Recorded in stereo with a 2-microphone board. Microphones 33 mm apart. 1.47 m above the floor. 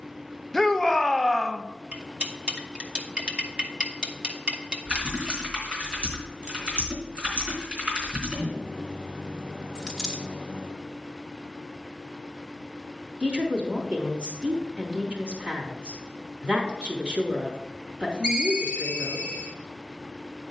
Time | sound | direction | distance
0.5 | a shout | 5° left (ahead or behind) | 0.9 m
1.9 | cutlery clinking | 35° right (ahead or behind) | 1.0 m
4.9 | typing on a keyboard | 35° right (ahead or behind) | 4 m
8.4 | a microwave | 60° right (ahead or behind) | 1.0 m
9.8 | a dropped coin | 20° right (ahead or behind) | 1.2 m
13.2 | a woman speaking | 40° right (ahead or behind) | 3 m
18.2 | a ringtone | 75° right (ahead or behind) | 2.5 m